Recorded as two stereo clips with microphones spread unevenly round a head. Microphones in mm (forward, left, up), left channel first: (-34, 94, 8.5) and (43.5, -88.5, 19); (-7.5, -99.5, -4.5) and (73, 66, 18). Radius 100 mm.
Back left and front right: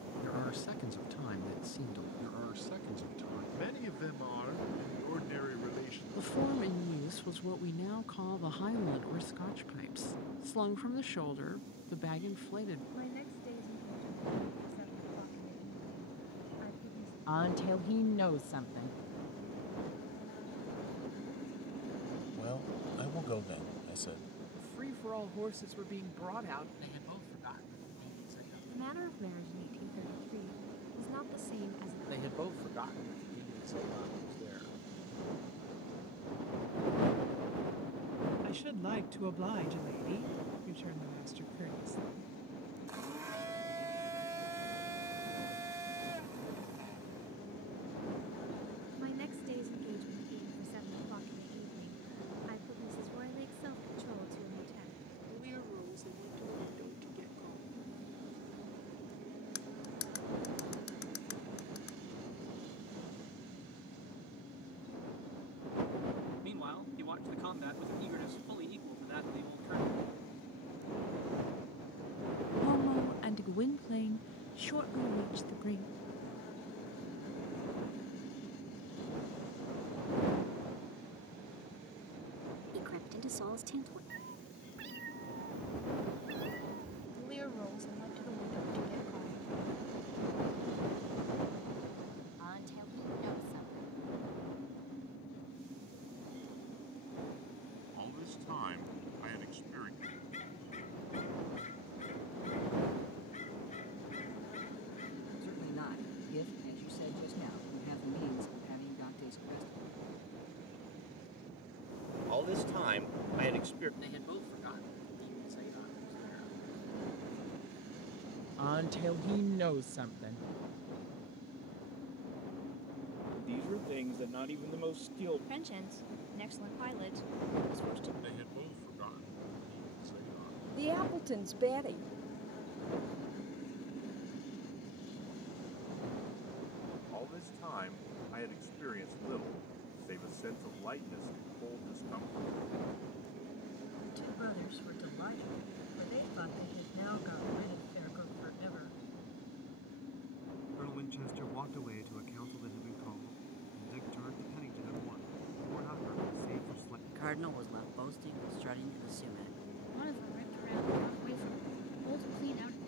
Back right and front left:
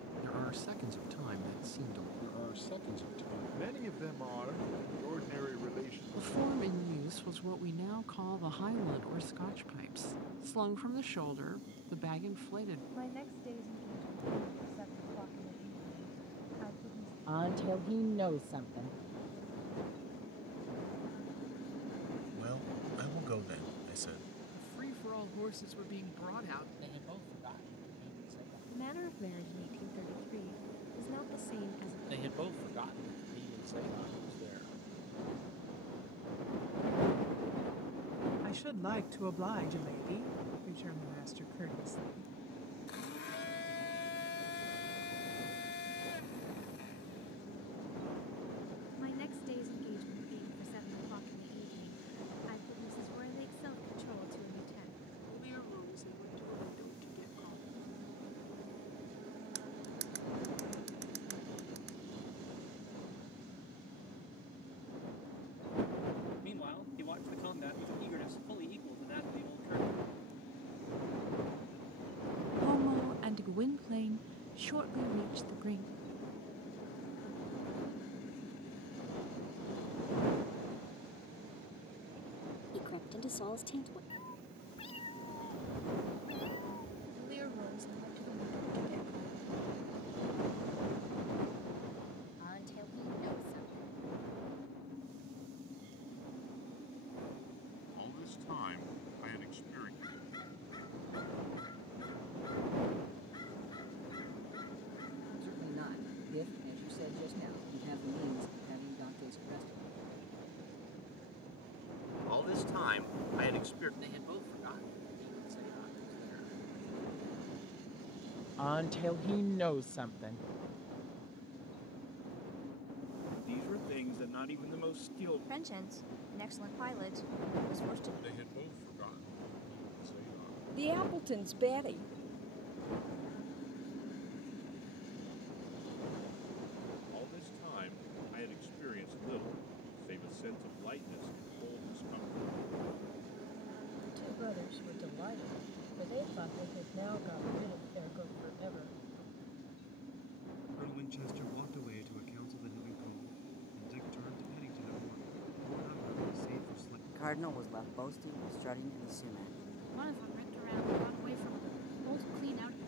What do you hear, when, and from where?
0.2 s a man speaking: 85° left
2.2 s a man speaking: 55° right
3.5 s a man speaking: 145° left
6.2 s a woman speaking: 85° left
12.9 s a woman speaking: 155° left
17.3 s a woman speaking: 130° left
22.3 s a man speaking: 45° left
24.6 s a woman speaking: 145° right
26.8 s a man speaking: 130° left
28.7 s a woman speaking: 65° right
32.1 s a man speaking: 10° left
38.4 s a woman speaking: 10° right
42.9 s a blender: 135° right
49.0 s a woman speaking: 95° right
55.3 s a woman speaking: 115° right
59.5 s cutlery clinking: 95° left
66.4 s a man speaking: 75° right
72.6 s a woman speaking: 85° left
82.7 s a woman speaking: 55° right
84.1 s a cat meowing: 55° right
87.2 s a woman speaking: 25° left
92.4 s a woman speaking: 70° right
97.9 s a man speaking: 95° right
100.0 s a dog barking: 170° left
105.4 s a man speaking: 110° left
112.3 s a man speaking: 120° right
114.0 s a man speaking: 85° left
118.6 s a woman speaking: 30° right
123.3 s a man speaking: 130° right
125.5 s a woman speaking: 5° right
128.2 s a man speaking: 90° right
130.8 s a woman speaking: 5° left
137.1 s a man speaking: 170° right
144.0 s a woman speaking: 130° left
150.8 s a man speaking: 165° right
157.1 s a man speaking: 40° right
159.9 s a woman speaking: 70° left